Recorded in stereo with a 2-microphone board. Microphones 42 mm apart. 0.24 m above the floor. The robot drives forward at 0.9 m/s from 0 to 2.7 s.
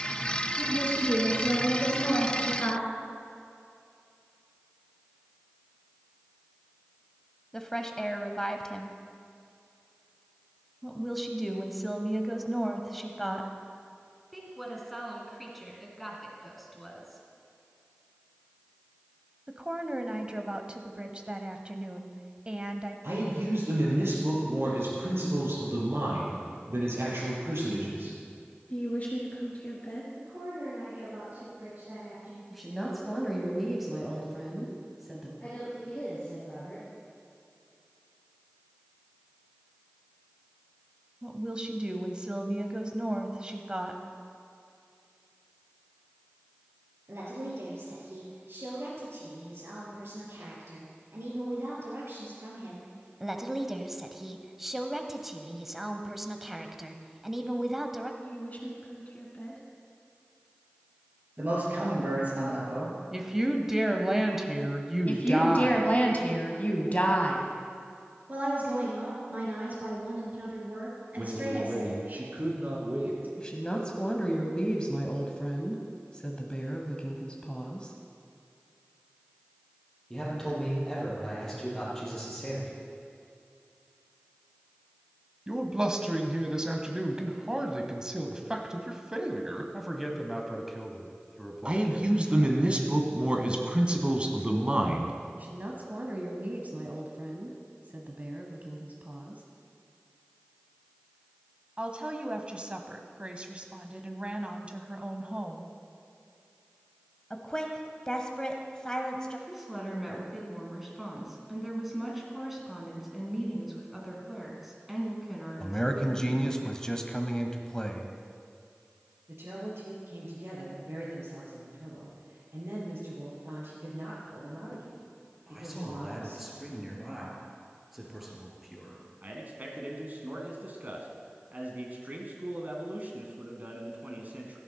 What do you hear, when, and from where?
0.6 s a woman speaking: 35° left (ahead or behind), 4 m; by 2.9 s 55° left (ahead or behind), 3 m
7.5 s a woman speaking: 15° left (ahead or behind), 1.0 m
10.8 s a woman speaking: centre (ahead or behind), 1.1 m
14.3 s a woman speaking: centre (ahead or behind), 2.5 m
19.5 s a woman speaking: 25° right (ahead or behind), 1.0 m
23.0 s a man speaking: 80° right, 5.5 m
28.7 s a woman speaking: 40° left (ahead or behind), 3.5 m
30.2 s a woman speaking: 50° right (ahead or behind), 5.5 m
32.5 s a woman speaking: centre (ahead or behind), 1.8 m
35.4 s a woman speaking: 35° left (ahead or behind), 5 m
41.2 s a woman speaking: 25° right (ahead or behind), 1.1 m
47.1 s a woman speaking: 75° right (ahead or behind), 5 m
53.2 s a woman speaking: 5° right (ahead or behind), 1.0 m
58.2 s a woman speaking: 40° left (ahead or behind), 2 m
61.4 s a man speaking: 45° right (ahead or behind), 5 m
63.1 s a woman speaking: 10° right (ahead or behind), 1.2 m
65.0 s a woman speaking: 40° left (ahead or behind), 1.7 m
68.3 s a woman speaking: 40° right (ahead or behind), 4.5 m
71.2 s a man speaking: 45° right (ahead or behind), 3.5 m
73.4 s a woman speaking: 20° left (ahead or behind), 1.2 m
80.1 s a man speaking: 10° left (ahead or behind), 6 m
85.5 s a man speaking: 15° right (ahead or behind), 1.3 m
89.7 s a man speaking: 5° right (ahead or behind), 1.3 m
91.7 s a man speaking: 25° right (ahead or behind), 1.7 m
95.3 s a woman speaking: 45° right (ahead or behind), 1.3 m
101.8 s a woman speaking: 30° right (ahead or behind), 1.2 m
107.3 s a woman speaking: 20° left (ahead or behind), 1.0 m
109.5 s a woman speaking: 5° right (ahead or behind), 3 m
115.6 s a man speaking: 15° left (ahead or behind), 1.2 m
119.3 s a woman speaking: 75° right (ahead or behind), 5.5 m
125.5 s a man speaking: 5° right (ahead or behind), 3.5 m
129.2 s a man speaking: 45° right (ahead or behind), 2 m